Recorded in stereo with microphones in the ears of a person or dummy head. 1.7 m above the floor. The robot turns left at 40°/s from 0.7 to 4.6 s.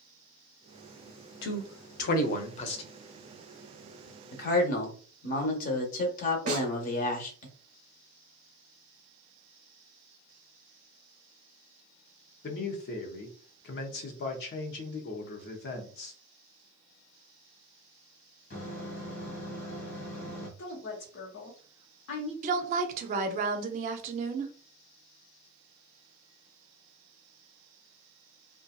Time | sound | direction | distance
1.4 | a man speaking | 95° left | 0.6 m
4.3 | a man speaking | 60° left (ahead or behind) | 0.9 m
6.5 | a snare drum | 45° right (ahead or behind) | 1.1 m
12.4 | a man speaking | 55° left (ahead or behind) | 0.7 m
18.5 | a microwave | 55° left (ahead or behind) | 1.3 m
20.6 | a woman speaking | 70° left (ahead or behind) | 1.0 m
22.4 | a woman speaking | 45° right (ahead or behind) | 0.6 m